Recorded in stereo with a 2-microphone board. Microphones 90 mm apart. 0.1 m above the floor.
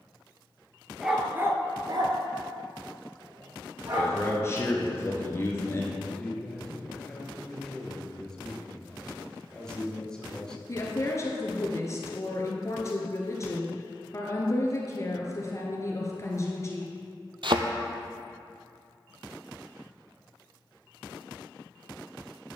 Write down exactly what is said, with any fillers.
Grab shear until we use many. The affairs of the Buddhist or imported religion are under the care of the family of Kanjuji.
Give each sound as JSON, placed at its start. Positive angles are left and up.
{"t": 1.0, "sound": "a dog barking", "side_deg": -5, "distance_m": 0.9}
{"t": 4.0, "sound": "a man speaking", "side_deg": 30, "distance_m": 1.4}
{"t": 5.9, "sound": "a man speaking", "side_deg": 10, "distance_m": 1.4}
{"t": 10.7, "sound": "a woman speaking", "side_deg": 35, "distance_m": 1.3}
{"t": 17.4, "sound": "a thud", "side_deg": -70, "distance_m": 0.6}